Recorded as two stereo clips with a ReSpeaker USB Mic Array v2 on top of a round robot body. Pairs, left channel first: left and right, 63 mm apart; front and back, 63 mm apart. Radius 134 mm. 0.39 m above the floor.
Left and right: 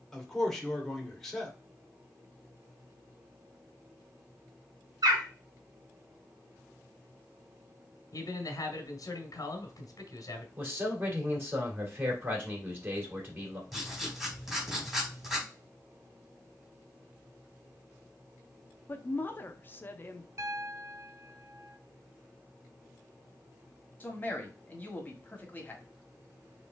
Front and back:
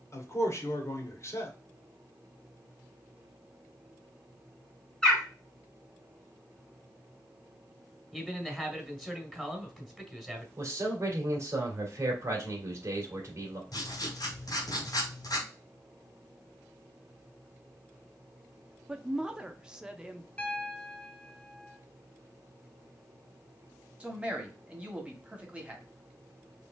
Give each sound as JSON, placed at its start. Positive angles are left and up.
{"t": 0.1, "sound": "a man speaking", "azimuth_deg": 5, "distance_m": 1.6}
{"t": 5.0, "sound": "a bird", "azimuth_deg": -75, "distance_m": 2.5}
{"t": 8.1, "sound": "a man speaking", "azimuth_deg": 85, "distance_m": 1.5}
{"t": 10.6, "sound": "a man speaking", "azimuth_deg": -140, "distance_m": 2.0}
{"t": 13.7, "sound": "writing", "azimuth_deg": -5, "distance_m": 2.0}
{"t": 18.9, "sound": "a woman speaking", "azimuth_deg": 110, "distance_m": 0.9}
{"t": 20.4, "sound": "a piano", "azimuth_deg": -65, "distance_m": 1.1}
{"t": 24.0, "sound": "a man speaking", "azimuth_deg": 125, "distance_m": 1.6}